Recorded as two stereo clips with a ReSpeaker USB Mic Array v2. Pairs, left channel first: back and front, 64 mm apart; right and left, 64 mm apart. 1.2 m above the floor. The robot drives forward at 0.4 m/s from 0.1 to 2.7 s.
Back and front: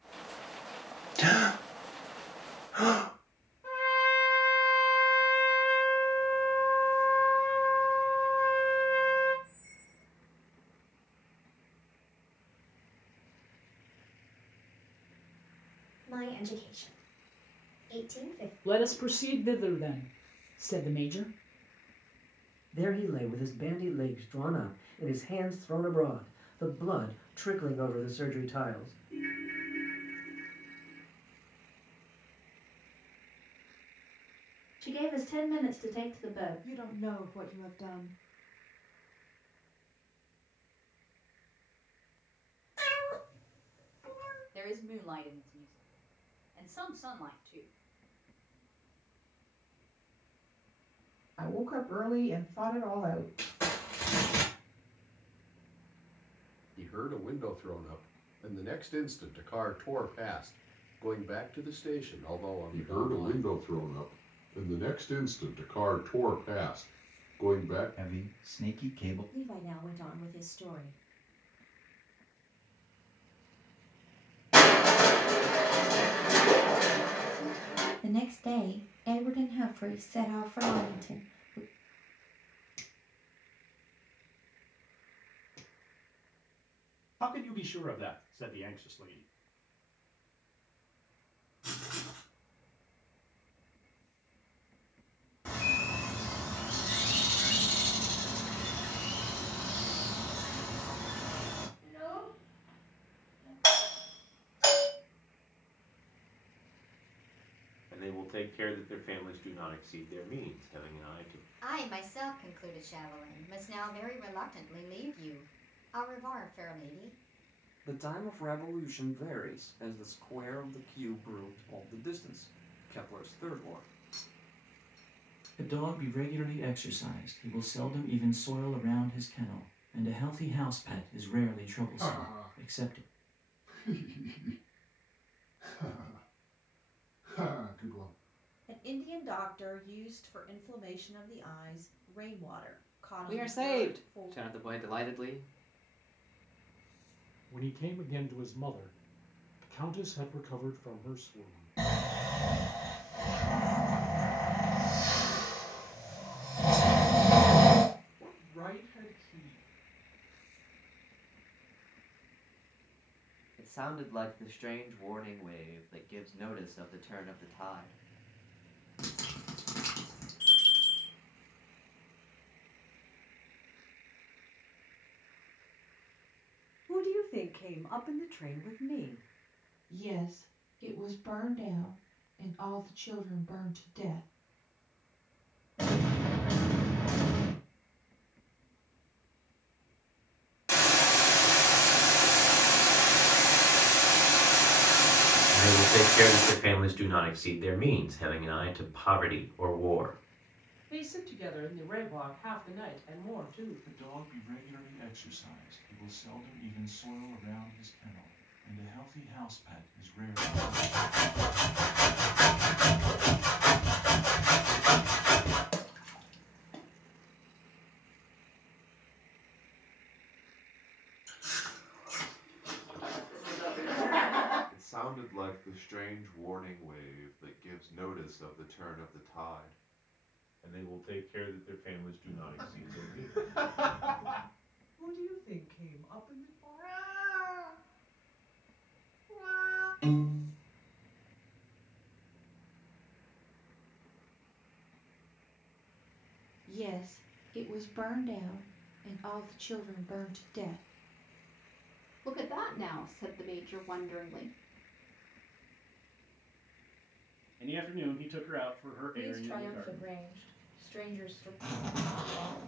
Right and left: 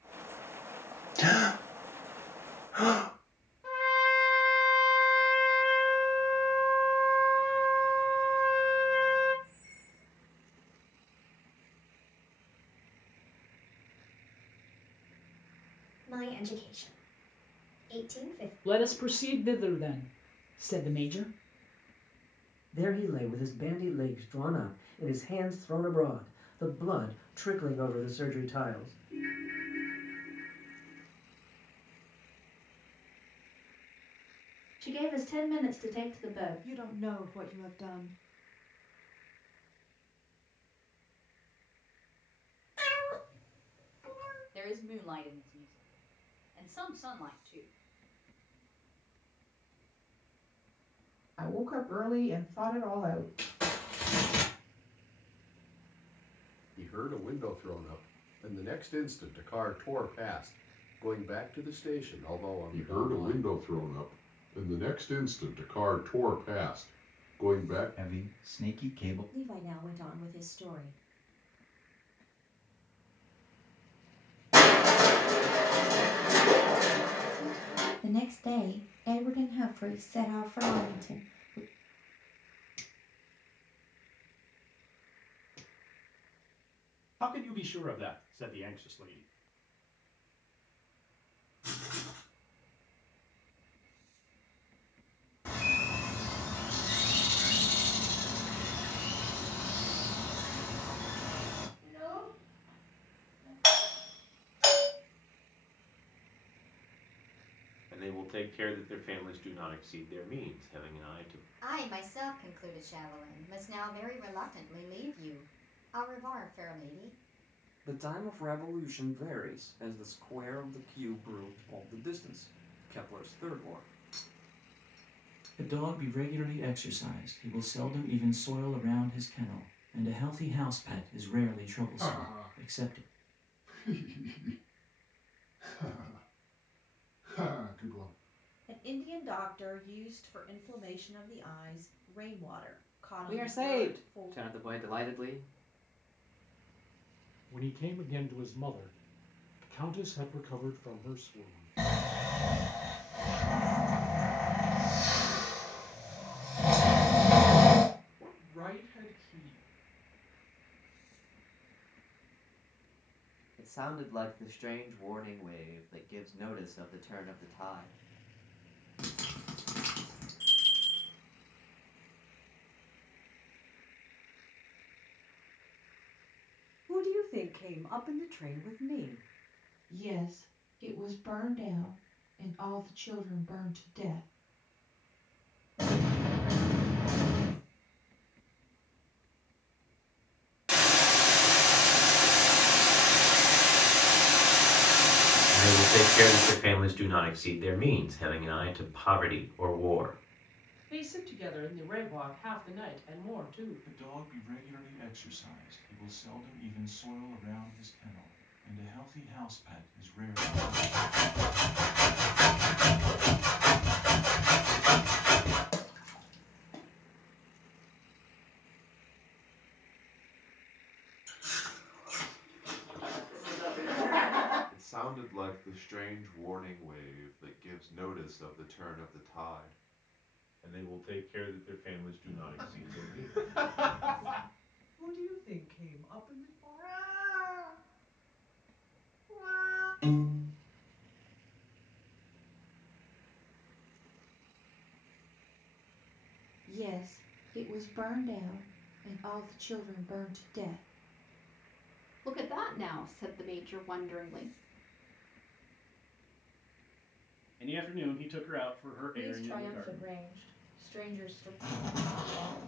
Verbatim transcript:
My education. eighteen fifty. Let us proceed thither then, said the Major. There he lay with his bandy legs drawn up and his hands thrown abroad, the blood trickling over the surgery tiles. She gave us ten minutes to take to the boat. You don't know what you have done. There is moonlight in this music, and some sunlight too. I woke up early and thought it all out. He heard a window thrown up, and the next instant a car tore past, going back to the station, although on he the heard a line. window thrown up, and the next instant a car tore past, going back. Heavy, snaky cable. Levi now went on with his story. The next day, Edward and Humphrey set off for Arlington. How can you be sure of that? Said the anxious lady. They will take care that their families do not exceed their means, having an eye to... I myself, concluded Chauvelin, must now very reluctantly leave you. Au revoir, fair lady. The time of revolution varies as the square of the cube ruled of the distance, Kepler's third law. A dog be regularly exercised, he will seldom even soil around his kennel, and a healthy house pet is rarely troublesome, uh-huh. except... Good one. An Indian doctor used for inflammation of the eyes, rainwater. Caught we are saved, shouted the boy delightedly. When he came again to his mother, the Countess had recovered from her swoon. What right had he? It sounded like the strange warning wave that gives notice of the turn of the tide. Who do you think came up in the train with me? Yes, it was burned down, and all the children burned to death. They will take care that their families do not exceed their means, having an eye to poverty or war. They sit together in the rainwater half the night, and more too. The dog be regularly exercised. He will seldom even soil around his kennel, and a healthy house pet is rarely. It sounded like the strange warning wave that gives notice of the turn of the tide. And they will take care that their families do not exceed their means. Who do you think came up in the Yes, it was burned down, and all the children burned to death. Look at that now, said the Major wonderingly. In the afternoon, he took her out for her airing in the garden. These triumphs arranged, strangers...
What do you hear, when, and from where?
1.1 s a gasp: 95° right, 0.6 m; by 3.1 s 140° right, 0.9 m
3.6 s a trumpet: 175° right, 0.7 m
9.4 s a squeak: 175° left, 0.9 m
16.1 s a woman speaking: straight behind, 1.7 m
18.6 s a woman speaking: 145° right, 0.5 m
22.7 s a man speaking: 125° right, 0.7 m
29.1 s a ringtone: 125° left, 1.3 m
34.8 s a woman speaking: 170° right, 1.7 m
36.6 s a woman speaking: straight behind, 0.6 m
42.8 s a cat meowing: 150° right, 0.6 m
44.5 s a woman speaking: 35° left, 0.7 m
51.4 s a woman speaking: straight behind, 1.4 m
53.4 s crumpling: 155° right, 1.1 m
56.8 s a man speaking: 120° right, 0.8 m
62.7 s a man speaking: 160° left, 1.3 m
68.0 s a man speaking: 165° left, 1.5 m
69.3 s a woman speaking: 130° left, 0.8 m
74.5 s crushing: 100° left, 0.9 m
78.0 s a woman speaking: 125° right, 0.7 m
80.6 s a gunshot: 50° left, 0.5 m
82.8 s a finger snap: 145° left, 1.0 m
87.2 s a man speaking: 175° left, 0.8 m
91.6 s writing: 75° left, 1.1 m
95.5 s a bird: 135° right, 1.1 m
101.8 s a child speaking: 110° left, 0.8 m
103.6 s a doorbell: straight behind, 1.7 m
107.9 s a man speaking: 170° left, 0.7 m
111.6 s a woman speaking: 105° left, 0.8 m
117.8 s a man speaking: 130° left, 0.7 m
124.1 s a clink: 170° left, 1.1 m
125.6 s a man speaking: 125° left, 0.9 m
132.0 s laughter: straight behind, 1.7 m
138.7 s a woman speaking: 140° right, 1.0 m
143.3 s a man speaking: 100° left, 0.6 m
147.5 s a man speaking: 140° right, 0.6 m
151.8 s snoring: 175° left, 1.2 m
158.2 s a woman speaking: 175° right, 0.8 m
163.6 s a man speaking: 115° right, 0.7 m
169.0 s dripping: 155° right, 0.7 m
170.4 s a bell: 115° left, 1.0 m
176.9 s a woman speaking: 130° left, 0.6 m
179.9 s a woman speaking: 175° right, 1.4 m
185.8 s an explosion: 110° left, 1.5 m
190.7 s a hiss: 160° left, 0.8 m
195.5 s a man speaking: 170° right, 1.6 m
200.9 s a woman speaking: straight behind, 1.8 m
203.8 s a man speaking: 165° right, 1.5 m
210.4 s sawing: 170° right, 1.6 m
215.7 s a splash: 105° right, 0.7 m
221.3 s chewing: 150° left, 1.4 m
223.0 s laughter: 125° left, 0.8 m
224.7 s a man speaking: 175° right, 0.8 m
230.6 s a man speaking: 170° right, 1.4 m
232.3 s laughter: 170° left, 1.0 m
235.0 s a woman speaking: 175° left, 1.7 m
236.6 s a cat meowing: 95° left, 0.6 m
240.0 s a piano: 130° left, 0.8 m
246.7 s a woman speaking: 100° left, 0.5 m
252.2 s a woman speaking: 170° right, 0.9 m
257.6 s a man speaking: 20° right, 0.5 m
259.1 s a woman speaking: 115° left, 1.1 m
261.6 s a zipper: 110° right, 0.7 m